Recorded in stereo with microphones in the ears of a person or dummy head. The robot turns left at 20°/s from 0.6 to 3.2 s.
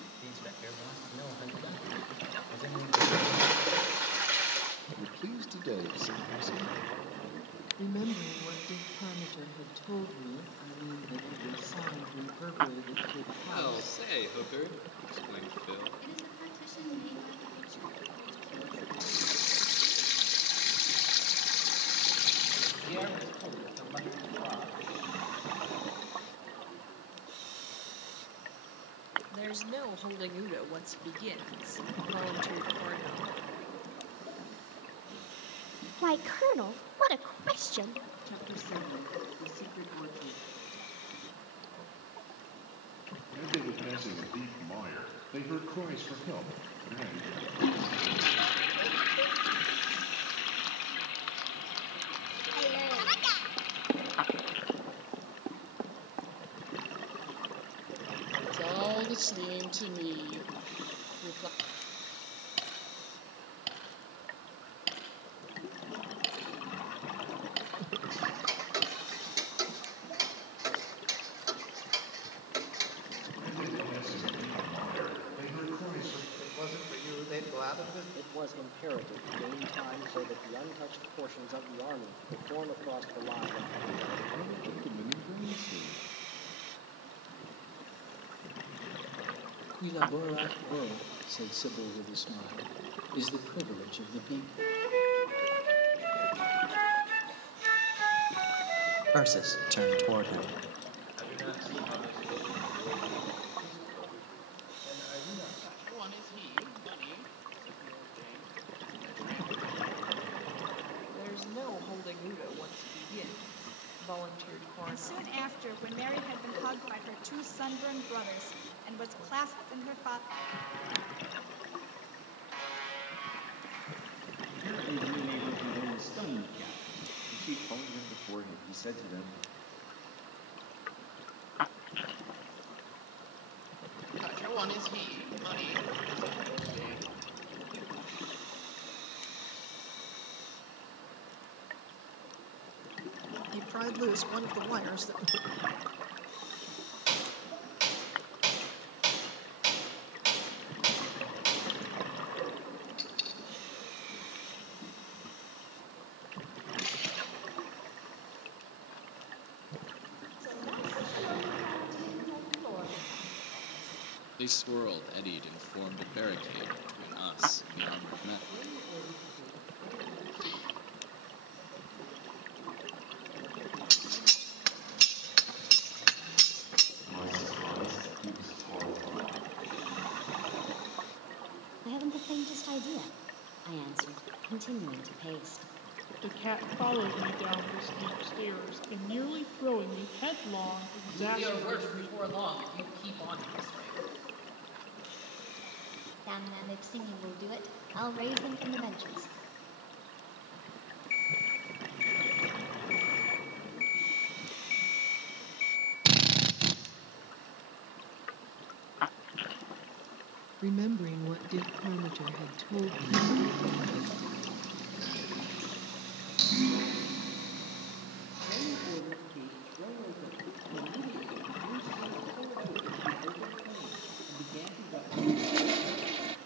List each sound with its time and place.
0.2 s a man speaking: 175° left, 4.5 m; by 3.9 s 125° left, 4.5 m
2.9 s a splash: 15° right (ahead or behind), 1.8 m; by 4.8 s 10° right (ahead or behind), 1.8 m
5.0 s a man speaking: 30° right (ahead or behind), 1.3 m
7.8 s a woman speaking: 20° left (ahead or behind), 1.7 m
13.4 s a man speaking: 60° left (ahead or behind), 1.4 m
16.0 s a woman speaking: 40° left (ahead or behind), 3 m
19.0 s a running tap: 55° left (ahead or behind), 0.8 m
22.8 s a man speaking: 10° left (ahead or behind), 6 m
29.3 s a woman speaking: 55° right (ahead or behind), 0.9 m
36.0 s a woman speaking: 65° right (ahead or behind), 0.6 m
38.3 s a woman speaking: 70° left (ahead or behind), 1.9 m
43.4 s a man speaking: 5° right (ahead or behind), 3 m
47.6 s a toilet flushing: 80° left, 0.5 m
53.6 s knocking: 45° right (ahead or behind), 2 m
58.5 s a woman speaking: 25° right (ahead or behind), 0.9 m
61.6 s a clunk: 30° right (ahead or behind), 3.5 m
68.1 s ticking: 15° right (ahead or behind), 0.7 m
73.4 s a man speaking: 5° right (ahead or behind), 7.5 m
76.3 s a man speaking: 5° right (ahead or behind), 4 m
78.2 s a man speaking: 55° right (ahead or behind), 1.6 m
84.3 s a man speaking: 35° right (ahead or behind), 2.0 m
89.7 s a man speaking: 25° left (ahead or behind), 2 m
94.6 s a flute: 45° right (ahead or behind), 0.9 m
99.1 s a man speaking: 80° right, 1.8 m
101.2 s a man speaking: 5° right (ahead or behind), 4 m
105.6 s a man speaking: 30° right (ahead or behind), 2.5 m
111.1 s a woman speaking: 10° left (ahead or behind), 1.6 m
114.9 s a woman speaking: 60° right (ahead or behind), 1.5 m
120.3 s a buzzer: 75° right (ahead or behind), 9.5 m
124.5 s a man speaking: 30° right (ahead or behind), 2.5 m
127.7 s a man speaking: 20° left (ahead or behind), 2 m
134.2 s a man speaking: 80° right, 3.5 m
136.6 s a thud: 25° right (ahead or behind), 3.5 m
143.5 s a woman speaking: 70° right (ahead or behind), 1.0 m
145.3 s a clink: 60° right (ahead or behind), 2 m
147.1 s a gunshot: 45° right (ahead or behind), 4 m
153.0 s a dropped coin: 5° left (ahead or behind), 1.3 m
156.8 s a camera shutter: 5° left (ahead or behind), 9 m
160.4 s a woman speaking: 80° right, 4.5 m
164.4 s a man speaking: 80° left, 0.6 m
168.5 s a woman speaking: 50° right (ahead or behind), 3.5 m
170.3 s whispering: 20° left (ahead or behind), 0.7 m
173.9 s scissors: 55° right (ahead or behind), 0.8 m
177.1 s a man speaking: 10° right (ahead or behind), 9 m
181.8 s a woman speaking: 25° right (ahead or behind), 1.8 m
186.2 s a woman speaking: 30° left (ahead or behind), 1.7 m
191.1 s a woman speaking: centre (ahead or behind), 7 m
196.3 s a woman speaking: 20° right (ahead or behind), 2.5 m
201.1 s an alarm clock: 70° left (ahead or behind), 1.6 m
206.1 s a drill: 25° right (ahead or behind), 0.5 m
210.6 s a woman speaking: 50° right (ahead or behind), 0.6 m
213.0 s dripping: 55° right (ahead or behind), 1.0 m
218.5 s a woman speaking: 40° right (ahead or behind), 3.5 m
225.1 s a toilet flushing: 30° right (ahead or behind), 1.1 m